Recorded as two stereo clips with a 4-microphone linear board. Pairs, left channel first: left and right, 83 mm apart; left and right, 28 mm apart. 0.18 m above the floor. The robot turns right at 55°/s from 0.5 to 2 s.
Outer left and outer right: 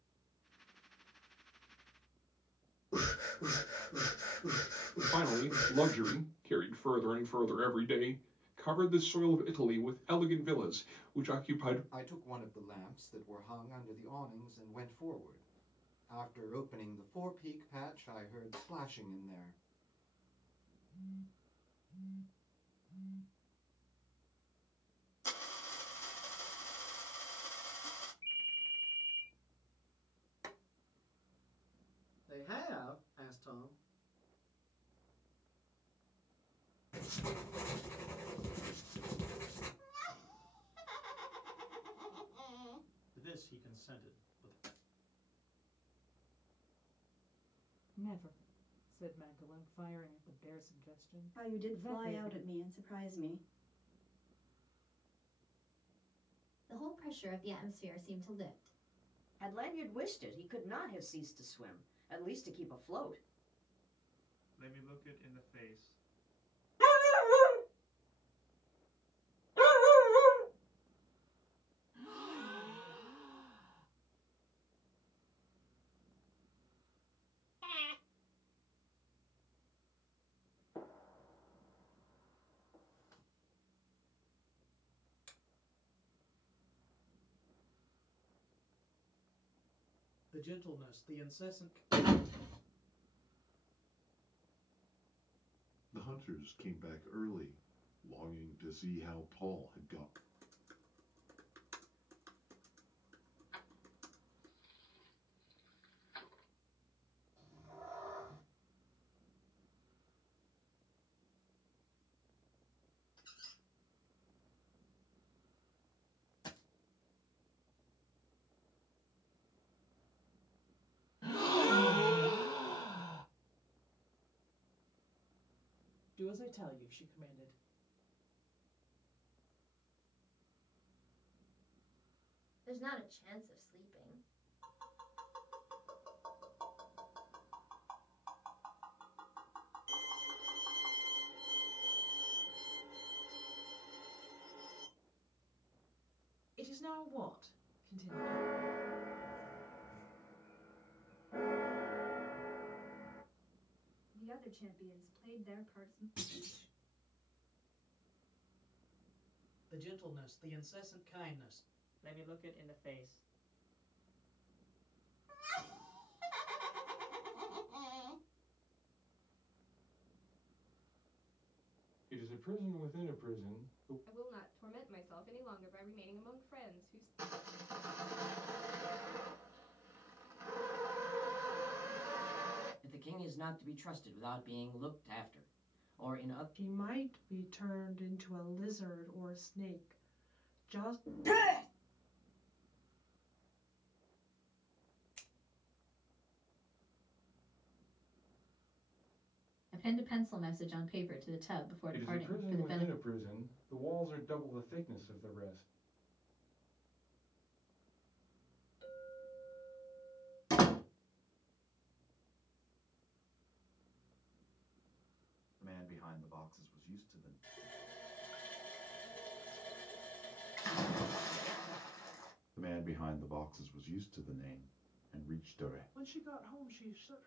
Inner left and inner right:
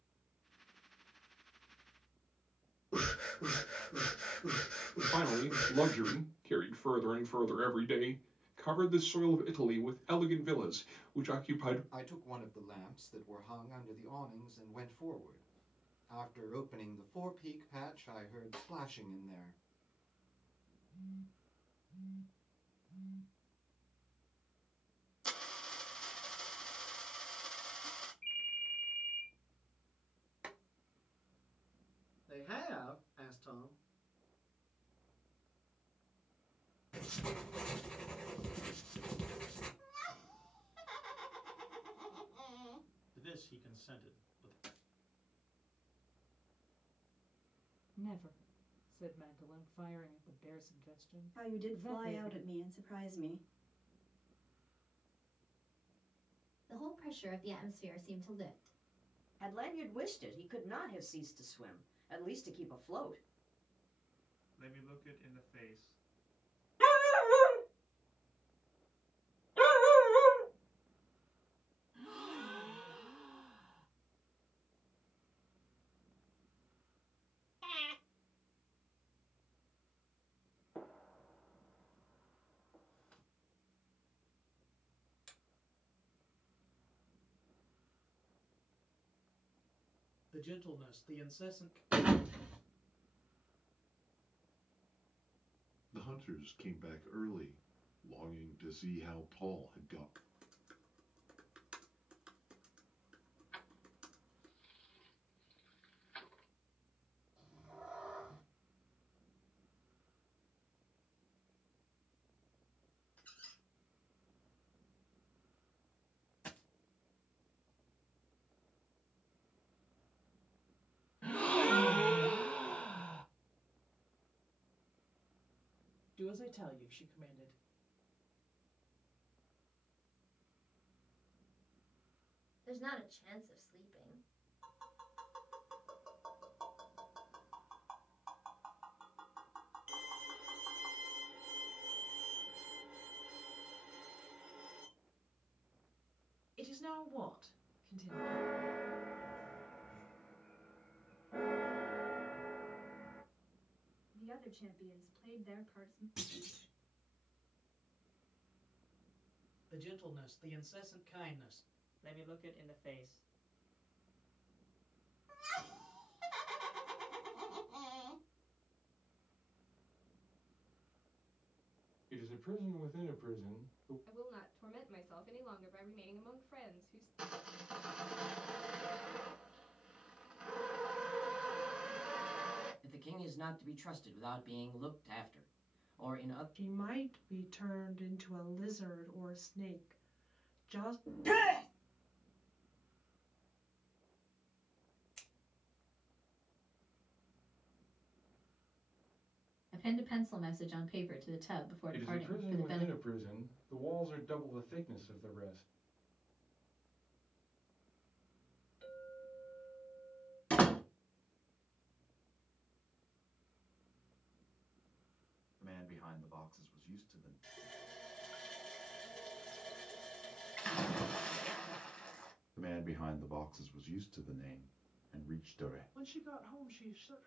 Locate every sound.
2.9 s breathing: 40° left (ahead or behind), 1.5 m
5.1 s a man speaking: 15° right (ahead or behind), 1.3 m
11.9 s a man speaking: 25° left (ahead or behind), 1.1 m
18.5 s a snare drum: 45° left (ahead or behind), 0.9 m
20.9 s a phone buzzing: 25° right (ahead or behind), 2.0 m
25.2 s a dropped coin: 30° left (ahead or behind), 0.8 m
28.2 s a ringtone: 50° left (ahead or behind), 1.7 m
30.4 s boiling: 50° right (ahead or behind), 0.6 m
32.3 s a man speaking: 45° left (ahead or behind), 1.9 m
36.9 s writing: 30° left (ahead or behind), 1.1 m
39.8 s laughter: 15° left (ahead or behind), 1.4 m
43.1 s a man speaking: 40° left (ahead or behind), 2.5 m
44.6 s a dropped coin: 35° right (ahead or behind), 0.6 m
48.0 s a woman speaking: 30° left (ahead or behind), 1.5 m
51.4 s a woman speaking: 15° left (ahead or behind), 1.5 m
56.7 s a woman speaking: 5° right (ahead or behind), 1.5 m
59.4 s a woman speaking: centre (ahead or behind), 1.5 m
64.6 s a man speaking: 10° left (ahead or behind), 1.9 m
66.8 s a dog barking: 45° left (ahead or behind), 1.2 m
71.9 s a gasp: 25° right (ahead or behind), 1.0 m
77.6 s breathing: 20° left (ahead or behind), 0.7 m
80.8 s a gunshot: 45° left (ahead or behind), 1.0 m
85.3 s a finger snap: 15° left (ahead or behind), 1.7 m
90.3 s a man speaking: 30° left (ahead or behind), 1.1 m
91.9 s a thud: 60° right (ahead or behind), 1.0 m
95.9 s a man speaking: 35° left (ahead or behind), 1.3 m
100.2 s typing on a keyboard: 35° right (ahead or behind), 0.7 m
103.5 s keys jangling: 55° left (ahead or behind), 1.7 m
107.4 s a cat meowing: 35° right (ahead or behind), 0.8 m
113.2 s a squeak: 80° left, 1.3 m
116.5 s a dropped coin: 70° left (ahead or behind), 0.8 m
121.2 s a gasp: 60° left (ahead or behind), 0.6 m
126.2 s a woman speaking: 35° left (ahead or behind), 1.8 m
132.7 s a woman speaking: 5° left (ahead or behind), 1.8 m
134.6 s tapping: 15° right (ahead or behind), 1.3 m
139.9 s a violin: 40° right (ahead or behind), 0.5 m
146.6 s a woman speaking: 35° right (ahead or behind), 1.7 m
148.1 s a bell: 35° left (ahead or behind), 1.2 m
154.1 s a woman speaking: 5° right (ahead or behind), 1.6 m
156.2 s a clunk: 15° right (ahead or behind), 1.9 m
159.7 s a man speaking: 5° left (ahead or behind), 1.9 m
162.0 s a man speaking: 20° right (ahead or behind), 1.1 m
165.3 s laughter: 25° right (ahead or behind), 1.3 m
172.1 s a man speaking: 15° right (ahead or behind), 1.5 m
174.1 s a woman speaking: 20° left (ahead or behind), 1.2 m
177.2 s sawing: 35° right (ahead or behind), 0.5 m
182.8 s a man speaking: 20° left (ahead or behind), 1.7 m
186.6 s a woman speaking: 20° left (ahead or behind), 1.4 m
191.1 s a shout: 40° left (ahead or behind), 2.0 m
195.2 s scissors: 10° left (ahead or behind), 0.7 m
199.7 s a woman speaking: 10° right (ahead or behind), 1.2 m
201.9 s a man speaking: 30° left (ahead or behind), 1.9 m
208.8 s a clink: 65° left (ahead or behind), 1.8 m
210.5 s a door slam: 55° left (ahead or behind), 1.5 m
215.6 s a man speaking: 35° left (ahead or behind), 1.8 m
217.4 s a running tap: 20° left (ahead or behind), 0.8 m
220.6 s a splash: 45° left (ahead or behind), 0.9 m
222.6 s a man speaking: 25° right (ahead or behind), 1.1 m
225.9 s a woman speaking: 30° right (ahead or behind), 1.2 m